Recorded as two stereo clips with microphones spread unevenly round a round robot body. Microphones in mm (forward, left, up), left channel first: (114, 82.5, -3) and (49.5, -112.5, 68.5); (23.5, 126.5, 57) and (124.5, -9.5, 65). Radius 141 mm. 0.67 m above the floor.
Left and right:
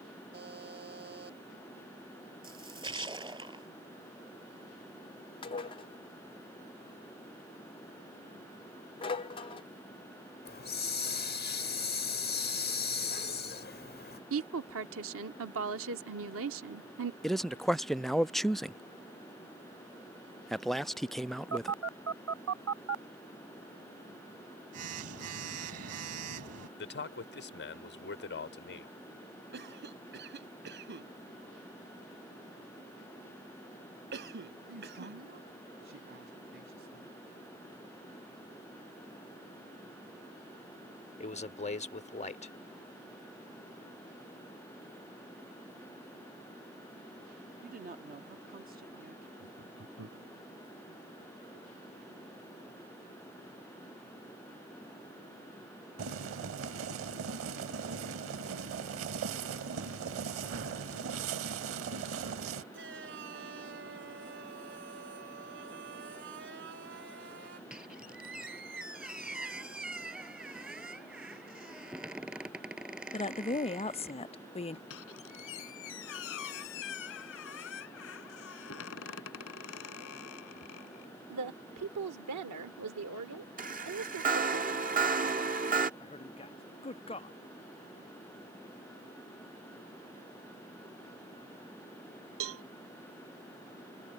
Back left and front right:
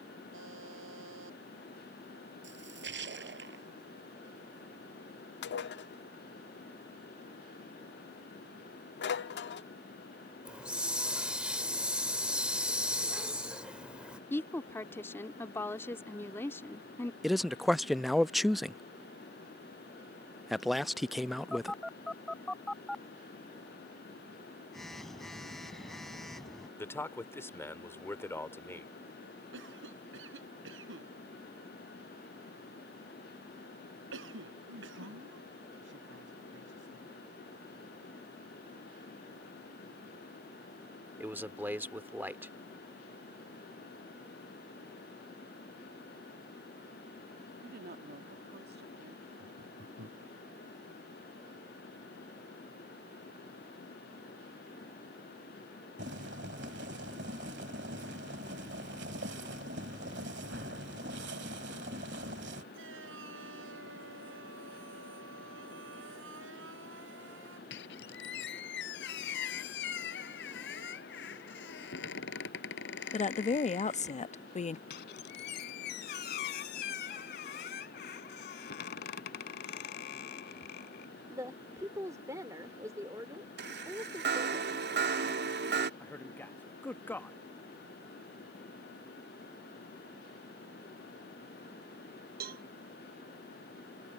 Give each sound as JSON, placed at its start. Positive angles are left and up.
{"t": 0.3, "sound": "a buzzer", "azimuth_deg": -70}
{"t": 2.4, "sound": "a splash", "azimuth_deg": -40}
{"t": 5.4, "sound": "dishes clattering", "azimuth_deg": 135}
{"t": 10.4, "sound": "a hiss", "azimuth_deg": 30}
{"t": 14.3, "sound": "a woman speaking", "azimuth_deg": -155}
{"t": 17.2, "sound": "a man speaking", "azimuth_deg": 40}
{"t": 21.5, "sound": "a phone buzzing", "azimuth_deg": -145}
{"t": 26.8, "sound": "a man speaking", "azimuth_deg": 50}
{"t": 29.5, "sound": "a cough", "azimuth_deg": -75}
{"t": 34.7, "sound": "a man speaking", "azimuth_deg": -80}
{"t": 41.2, "sound": "a man speaking", "azimuth_deg": 25}
{"t": 47.6, "sound": "a woman speaking", "azimuth_deg": -50}
{"t": 49.4, "sound": "laughter", "azimuth_deg": -90}
{"t": 56.0, "sound": "boiling", "azimuth_deg": -100}
{"t": 62.7, "sound": "a shout", "azimuth_deg": -80}
{"t": 67.7, "sound": "a squeak", "azimuth_deg": 165}
{"t": 73.1, "sound": "a woman speaking", "azimuth_deg": 95}
{"t": 74.9, "sound": "a squeak", "azimuth_deg": 125}
{"t": 81.3, "sound": "a woman speaking", "azimuth_deg": -130}
{"t": 83.6, "sound": "a chime", "azimuth_deg": -50}
{"t": 86.0, "sound": "a man speaking", "azimuth_deg": 55}
{"t": 92.4, "sound": "a cowbell", "azimuth_deg": -80}